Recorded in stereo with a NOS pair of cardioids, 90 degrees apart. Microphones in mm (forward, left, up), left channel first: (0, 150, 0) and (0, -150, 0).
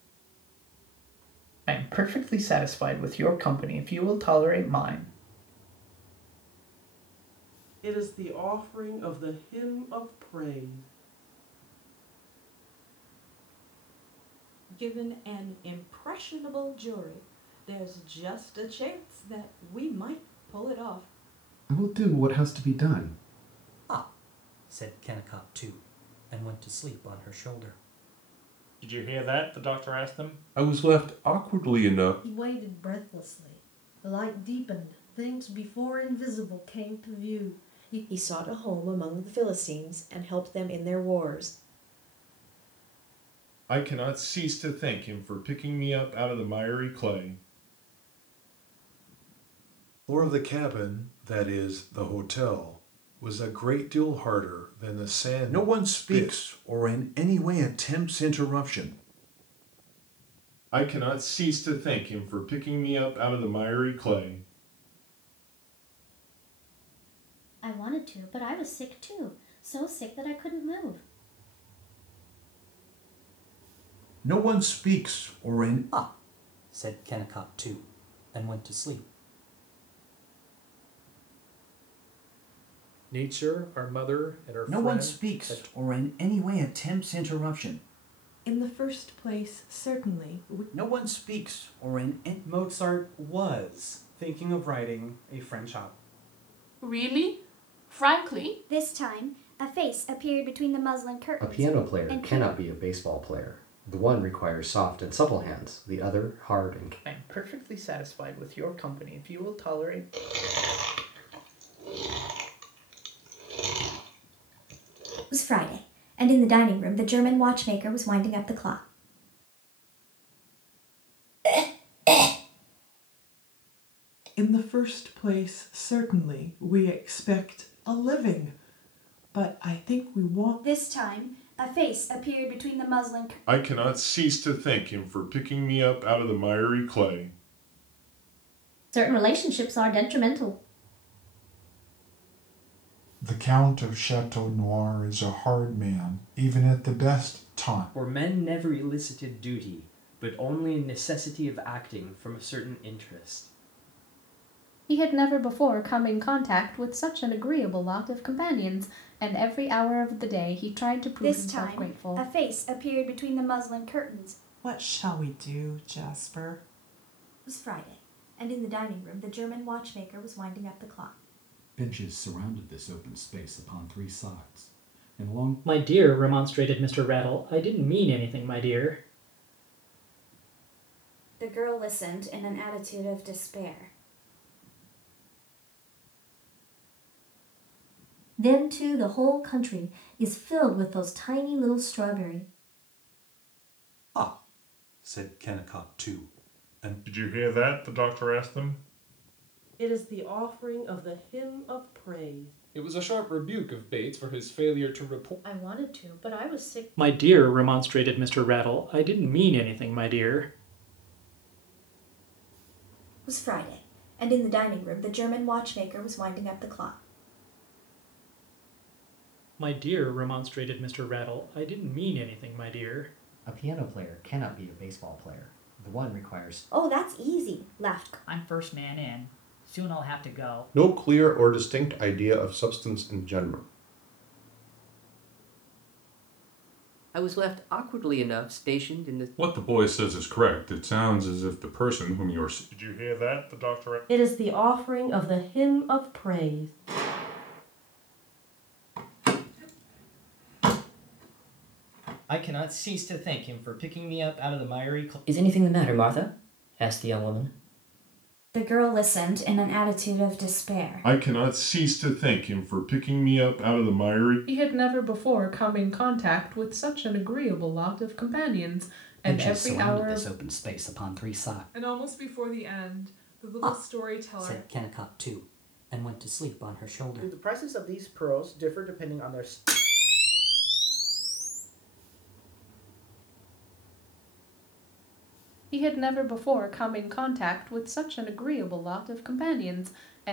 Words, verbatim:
I am perfectly satisfied with your company if you will tolerate mine. It is the offering of the hymn of praise, given an impressionable jury, there's just a chance that we might pull it off. I will do what has to be done. Ah, said Kennicott too, and went to sleep on her shoulder. Did you hear that? The doctor asked them. I was left awkwardly enough. He waited breathlessly. The light deepened. Things before invisible came to view. He, he sought a home among the Philistines and helped them in their wars. I cannot cease to thank him for picking me up out of the miry clay. For the cabin, that is, the hotel, was a great deal harder than the sand. No one speaks or in any way attempts interruption. I cannot cease to thank him for picking me up out of the miry clay. I wanted to, but I was sick too, so sick that I couldn't move. No one speaks or in... Ah, said Kennicott too, and went to sleep. Nature, our mother, and our no friend... No one speaks had... or in any way attempts interruption. In the first place, certainly... We... No one speaks or in... Any... Mozart was thinking of writing a French opera. Really? Frankly? This time, a face appeared between the muslin curtains. A piano player and cannot be a baseball player. The one requires soft and supple hands, the other hard and... I am perfectly satisfied with your company if you will tolerate... It was Friday, and in the dining room the German watchmaker was winding up the clock. In the first place, certainly, we expect a living, but I think we want... This time... A face appeared between the muslin... I cannot cease to thank him for picking me up out of the miry clay. Certain relationships are detrimental. The Count of Chateau Noir is a hard man, even at the best time. For men never elicited duty, but only a necessity of acting from a certain interest. He had never before come in contact with such an agreeable lot of companions, and every hour of the day he tried to prove this himself time, grateful. A face appeared between the muslin curtains. What shall we do, Jasper? It was Friday, and in the dining room the German watchmaker was winding up the clock. Benches surrounded this open space upon three sides, and along... My dear, remonstrated Mister Rattle, I didn't mean anything, my dear. The girl listened in an attitude of despair. Then, too, the whole country is filled with those tiny little strawberries. Ah, said Kennicott too. And did you hear that? The doctor asked them. It is the offering of the hymn of praise. It was a sharp rebuke of Bates for his failure to report. I wanted to, but I was sick. My dear, remonstrated Mister Rattle, I didn't mean anything, my dear. It was Friday, and in the dining room the German watchmaker was winding up the clock. My dear, remonstrated Mister Rattle, I didn't mean anything, my dear. A piano player cannot be a baseball player. The one requires... Oh, that's easy, laughed... I'm first man in. Soon I'll have to go. No clear or distinct idea of substance in general. I was left awkwardly enough stationed in the... What the boy says is correct. It sounds as if the person whom you're... Did you hear that? The doctor... It is the offering of the hymn of praise. I cannot cease to thank him for picking me up out of the miry clay. Is anything the matter, Martha? Asked the young woman. The girl listened in an attitude of despair. I cannot cease to thank him for picking me up out of the miry... He had never before come in contact with such an agreeable lot of companions, and Benches every hour... this open space upon three sides. And almost before the end, the little ah, storyteller... said Kennicott too, and went to sleep on her shoulder. The prices of these pearls differ depending on their... He had never before come in contact with such an agreeable lot of companions,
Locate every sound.
1.7 s a man speaking: 30° right, 0.7 m
7.8 s a woman speaking: 60° right, 0.7 m
14.7 s a woman speaking: 20° right, 0.7 m
21.7 s a man speaking: 30° right, 0.8 m
23.9 s a man speaking: 40° right, 0.7 m
28.8 s a man speaking: 20° right, 0.6 m
30.6 s a man speaking: 30° right, 0.7 m
32.2 s a woman speaking: 55° left, 0.5 m
38.1 s a woman speaking: 25° right, 0.6 m
43.7 s a man speaking: 35° right, 0.7 m
50.1 s a man speaking: 65° right, 0.6 m
55.5 s a man speaking: 45° right, 0.6 m
60.7 s a man speaking: 60° right, 0.7 m
67.6 s a woman speaking: 20° left, 0.5 m
74.2 s a man speaking: 40° right, 0.8 m
75.9 s a man speaking: 15° right, 0.6 m
83.1 s a man speaking: 35° right, 0.5 m
84.7 s a man speaking: 30° right, 0.8 m
88.5 s a woman speaking: 70° left, 0.7 m
90.7 s a man speaking: 65° right, 0.6 m
92.5 s a man speaking: 30° right, 0.7 m
96.8 s a woman speaking: straight ahead, 0.5 m
98.7 s a woman speaking: 55° right, 0.5 m
101.4 s a man speaking: 50° right, 0.6 m
107.0 s a man speaking: 35° right, 0.6 m
110.1 s chewing: 40° right, 0.6 m
115.3 s a woman speaking: 30° right, 0.8 m
121.5 s a cough: 25° right, 0.7 m
124.4 s a woman speaking: 65° left, 0.6 m
130.6 s a woman speaking: 50° right, 0.7 m
133.5 s a man speaking: 60° right, 0.6 m
138.9 s a woman speaking: 25° right, 0.8 m
143.2 s a man speaking: 25° right, 0.7 m
147.9 s a man speaking: 5° left, 0.5 m
154.9 s a woman speaking: 10° left, 0.5 m
161.2 s a woman speaking: 65° right, 0.6 m
164.6 s a woman speaking: 25° right, 0.8 m
167.5 s a woman speaking: 25° right, 0.8 m
171.8 s a man speaking: 30° right, 0.8 m
175.7 s a man speaking: 35° right, 0.5 m
181.4 s a woman speaking: 25° right, 0.5 m
188.4 s a woman speaking: 30° right, 0.8 m
194.2 s a man speaking: 55° right, 0.7 m
197.1 s a man speaking: 40° right, 0.7 m
199.8 s a woman speaking: 40° right, 0.7 m
202.8 s a man speaking: 20° right, 0.6 m
205.4 s a woman speaking: 20° right, 0.6 m
207.0 s a man speaking: 55° right, 0.5 m
213.3 s a woman speaking: 70° right, 0.6 m
219.6 s a man speaking: 45° right, 0.6 m
223.5 s a man speaking: 25° right, 0.8 m
226.7 s a woman speaking: 25° right, 0.6 m
228.3 s a man speaking: 55° left, 0.5 m
230.7 s a man speaking: 25° right, 0.6 m
237.1 s a man speaking: 60° right, 0.5 m
239.4 s a man speaking: 40° right, 0.7 m
242.7 s a man speaking: 30° right, 0.6 m
244.1 s a woman speaking: 25° right, 0.8 m
246.9 s a gunshot: 25° right, 0.9 m
249.0 s a door slam: 30° right, 0.9 m
252.3 s a man speaking: 30° right, 0.7 m
255.3 s a man speaking: 25° right, 0.6 m
258.5 s a woman speaking: 35° right, 0.7 m
261.0 s a man speaking: 25° right, 0.8 m
264.5 s a woman speaking: 35° right, 0.8 m
269.2 s a man speaking: 5° right, 0.5 m
271.7 s a woman speaking: 40° right, 0.8 m
273.6 s a man speaking: 15° right, 0.7 m
277.2 s a man speaking: 35° right, 0.6 m
279.7 s a camera shutter: straight ahead, 0.5 m
285.7 s a woman speaking: straight ahead, 0.5 m